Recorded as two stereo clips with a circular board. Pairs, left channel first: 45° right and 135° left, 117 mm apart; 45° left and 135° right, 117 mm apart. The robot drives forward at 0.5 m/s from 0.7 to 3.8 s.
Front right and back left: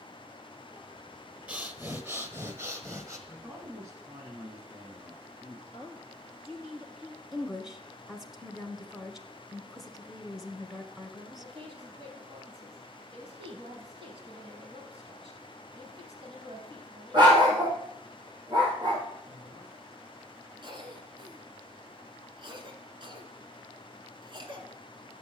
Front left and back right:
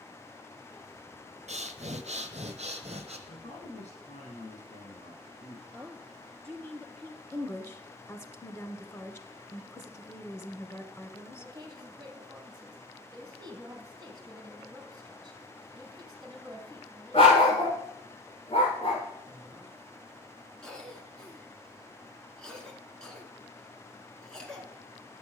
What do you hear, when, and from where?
1.5 s breathing: 145° right, 0.9 m; by 3.2 s 165° right, 1.6 m
3.3 s a man speaking: 65° left, 5.5 m; by 5.6 s 70° left, 5.5 m
5.7 s a woman speaking: 160° left, 2.5 m
7.3 s a woman speaking: 50° left, 1.2 m
11.4 s a woman speaking: 170° left, 4.5 m
17.1 s a dog barking: 85° left, 3.5 m
19.2 s a man speaking: 155° left, 5 m
20.6 s a cough: 125° left, 1.6 m